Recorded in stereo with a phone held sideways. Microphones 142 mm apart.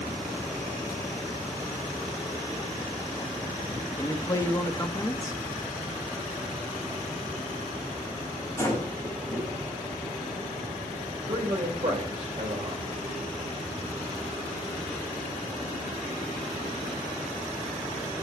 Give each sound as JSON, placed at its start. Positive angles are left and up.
{"t": 4.0, "sound": "a man speaking", "side_deg": 25, "distance_m": 1.2}
{"t": 8.6, "sound": "breathing", "side_deg": 20, "distance_m": 3.5}
{"t": 11.2, "sound": "a man speaking", "side_deg": -45, "distance_m": 3.0}